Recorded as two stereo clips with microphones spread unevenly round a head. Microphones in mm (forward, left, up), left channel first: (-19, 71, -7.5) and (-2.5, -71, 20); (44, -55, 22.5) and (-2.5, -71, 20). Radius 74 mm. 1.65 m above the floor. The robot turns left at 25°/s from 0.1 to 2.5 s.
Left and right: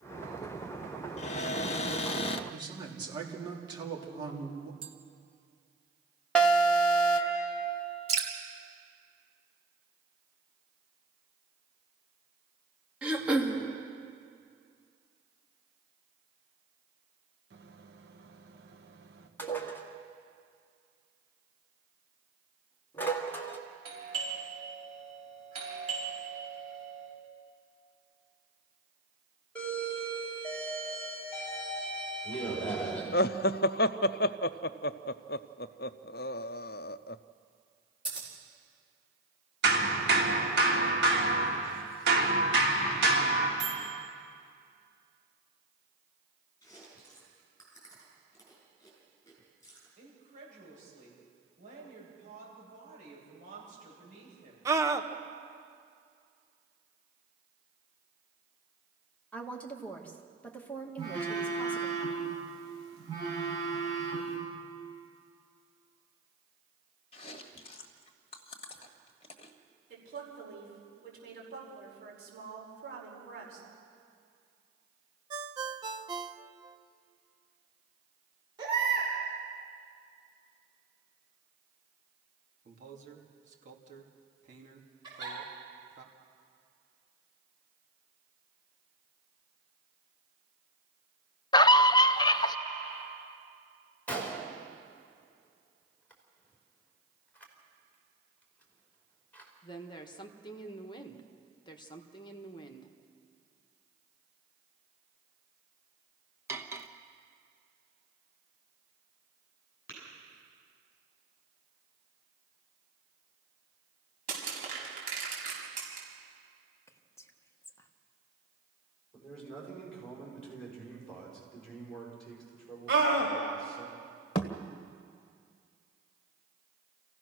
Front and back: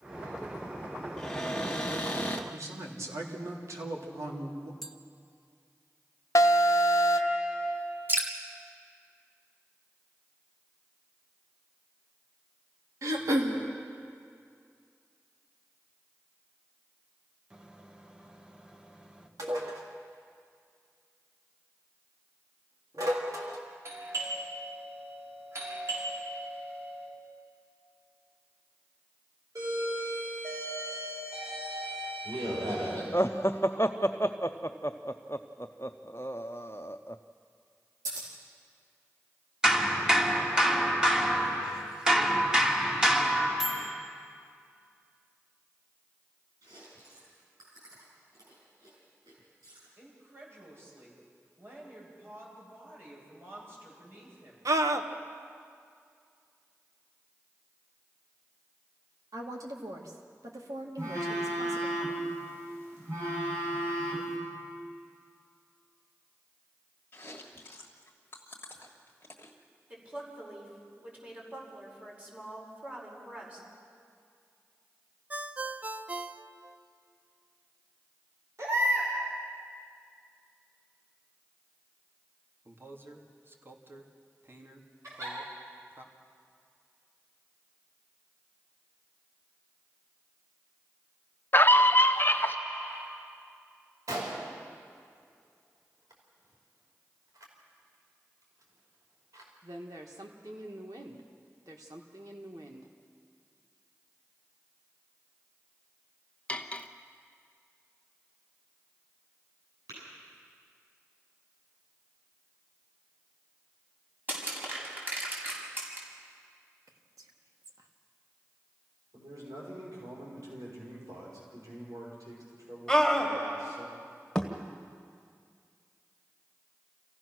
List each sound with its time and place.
1.2 s a cupboard door: 90° left, 0.9 m; by 2.4 s 55° left, 0.9 m
2.5 s a man speaking: 145° right, 3 m
4.8 s tapping: 60° right, 1.2 m
6.3 s an alarm: 10° left, 1.4 m
8.1 s dripping: 115° right, 2 m
13.0 s throat clearing: 160° right, 2.0 m
17.5 s a microwave: 85° right, 1.6 m
19.4 s dishes clattering: straight behind, 1.8 m
23.9 s a doorbell: 135° right, 6.5 m
29.6 s a doorbell: straight behind, 5.5 m
33.1 s laughter: 80° left, 0.6 m
38.0 s scissors: 165° right, 4 m
39.6 s hammering: 85° right, 3 m
43.6 s a microwave: 75° right, 2 m
46.6 s chewing: 170° left, 6.5 m
50.0 s a woman speaking: 120° right, 9 m
54.6 s a scream: 155° right, 1.2 m
59.3 s a woman speaking: straight behind, 2 m
61.0 s a phone buzzing: 145° right, 7 m
67.1 s chewing: 50° left, 1.3 m
69.9 s a woman speaking: 100° right, 5.5 m
75.3 s a ringtone: 110° right, 0.8 m
78.6 s a baby crying: 140° right, 5.5 m
82.7 s a man speaking: 120° right, 2.5 m
85.0 s a giggle: 145° right, 7.5 m
91.5 s a scream: 35° left, 0.5 m
94.1 s a gunshot: straight behind, 3 m
99.6 s a woman speaking: 160° left, 1.5 m
106.5 s cutlery clinking: 30° right, 1.0 m
109.9 s tapping: 175° left, 9.5 m
114.3 s crushing: 110° right, 6 m
116.9 s whispering: 170° left, 1.3 m
119.1 s a man speaking: 175° right, 6.5 m
122.9 s a scream: 70° right, 2.5 m
124.3 s a thud: 80° left, 1.5 m